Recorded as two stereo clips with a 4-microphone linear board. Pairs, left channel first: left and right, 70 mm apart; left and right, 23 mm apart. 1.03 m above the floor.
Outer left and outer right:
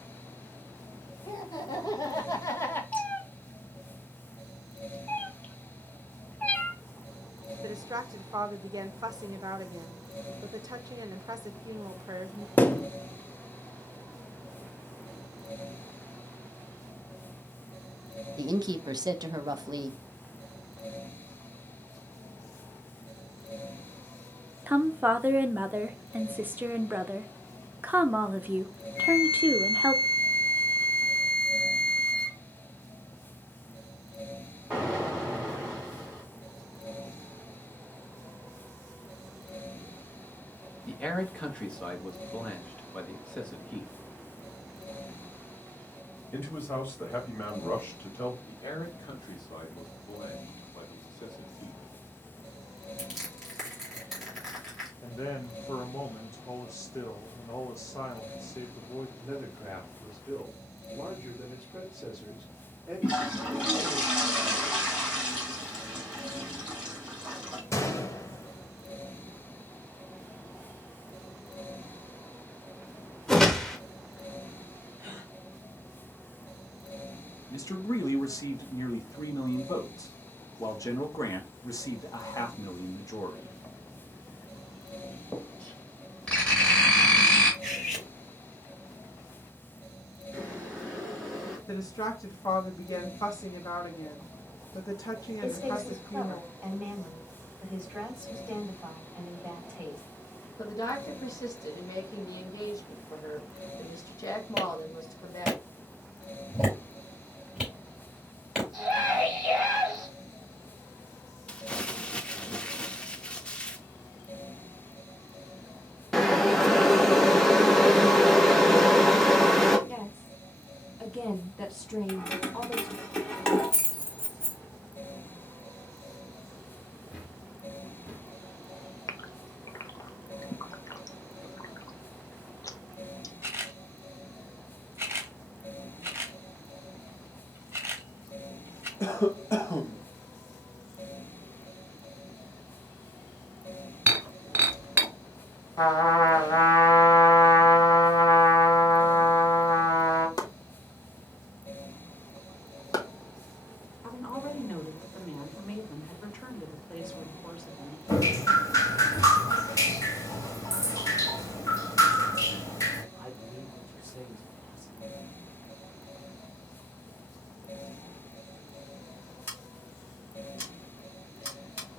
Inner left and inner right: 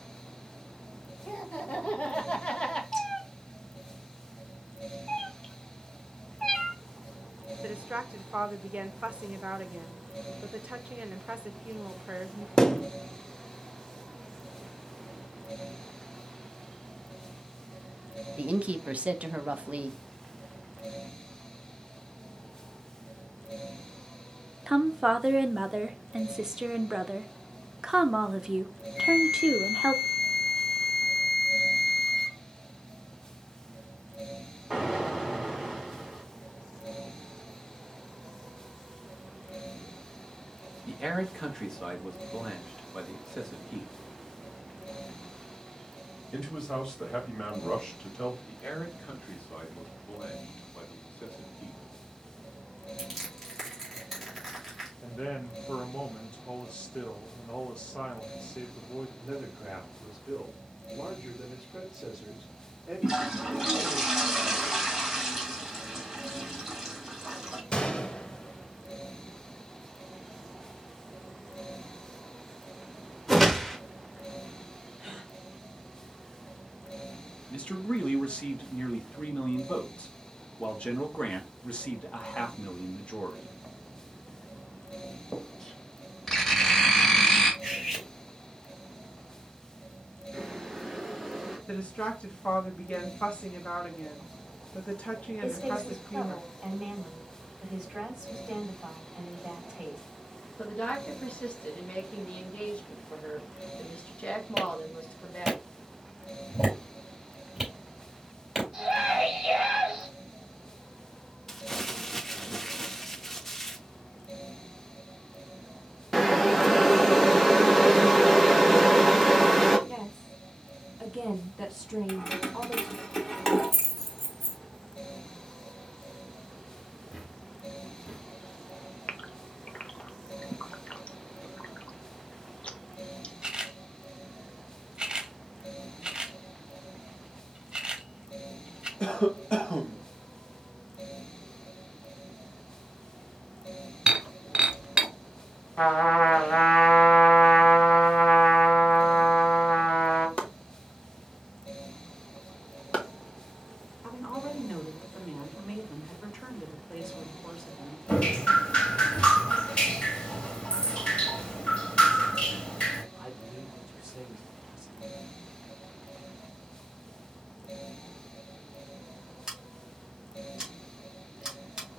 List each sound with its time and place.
1.2 s laughter: 70° left (ahead or behind), 2 m; by 2.8 s 30° left (ahead or behind), 1.0 m
2.9 s a cat meowing: 20° left (ahead or behind), 0.6 m
7.6 s a woman speaking: 65° right (ahead or behind), 0.6 m
12.6 s a thud: 25° left (ahead or behind), 0.6 m
18.4 s a woman speaking: 75° right (ahead or behind), 0.7 m
24.7 s a woman speaking: 25° right (ahead or behind), 0.6 m
29.0 s a flute: 5° left (ahead or behind), 2.5 m
34.7 s an explosion: 15° right (ahead or behind), 2.5 m
40.9 s a man speaking: 15° left (ahead or behind), 1.4 m
46.3 s a man speaking: 30° left (ahead or behind), 1.9 m
48.5 s a man speaking: 80° left, 1.6 m
53.0 s crushing: 5° right (ahead or behind), 2.5 m
55.0 s a man speaking: 35° left (ahead or behind), 0.8 m
59.2 s a man speaking: centre (ahead or behind), 2.5 m
63.0 s a toilet flushing: 15° right (ahead or behind), 4 m
67.7 s a gunshot: 45° left (ahead or behind), 1.0 m
73.3 s a whoosh: 10° left (ahead or behind), 1.0 m
75.0 s a gasp: 35° right (ahead or behind), 3.5 m
77.5 s a man speaking: 50° left (ahead or behind), 1.4 m
83.6 s writing: 15° left (ahead or behind), 1.7 m
87.6 s cutlery clinking: 5° right (ahead or behind), 4 m
90.3 s boiling: 5° right (ahead or behind), 2.5 m
91.7 s a woman speaking: 60° left (ahead or behind), 1.2 m
95.4 s a woman speaking: 25° right (ahead or behind), 3.5 m
100.6 s a woman speaking: 55° left (ahead or behind), 1.4 m
104.6 s a clap: 10° right (ahead or behind), 4 m
108.7 s a scream: 10° right (ahead or behind), 1.9 m
111.5 s crumpling: 15° left (ahead or behind), 0.6 m
116.1 s boiling: 5° left (ahead or behind), 1.0 m
119.9 s a woman speaking: 10° left (ahead or behind), 1.7 m
122.1 s keys jangling: 10° left (ahead or behind), 1.5 m
127.1 s a thud: 10° right (ahead or behind), 1.6 m
129.1 s a gasp: 50° left (ahead or behind), 0.6 m
133.4 s a camera shutter: 35° right (ahead or behind), 0.9 m
139.0 s a cough: 40° left (ahead or behind), 1.1 m
144.1 s breaking glass: 30° right (ahead or behind), 1.1 m
145.8 s a trumpet: 65° left (ahead or behind), 2 m
150.4 s chopping: 65° left (ahead or behind), 1.1 m
154.0 s a woman speaking: 10° left (ahead or behind), 2.5 m
158.1 s dripping: 50° left (ahead or behind), 1.6 m
163.1 s a man speaking: 25° right (ahead or behind), 3.5 m
169.5 s scissors: 30° right (ahead or behind), 3 m